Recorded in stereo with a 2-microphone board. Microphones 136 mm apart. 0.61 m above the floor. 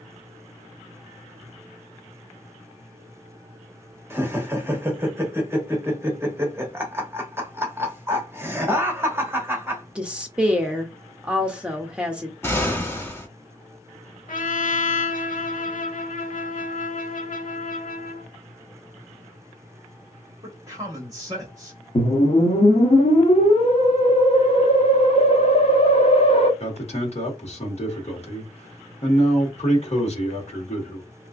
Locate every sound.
4.1 s laughter: 20° right (ahead or behind), 1.1 m
9.9 s a woman speaking: 5° right (ahead or behind), 0.6 m
12.4 s an explosion: 15° left (ahead or behind), 1.2 m
14.3 s a trumpet: 80° left, 0.9 m
20.4 s a man speaking: 25° right (ahead or behind), 1.1 m
21.9 s a whoosh: 50° left (ahead or behind), 1.1 m
26.6 s a man speaking: 55° left (ahead or behind), 1.7 m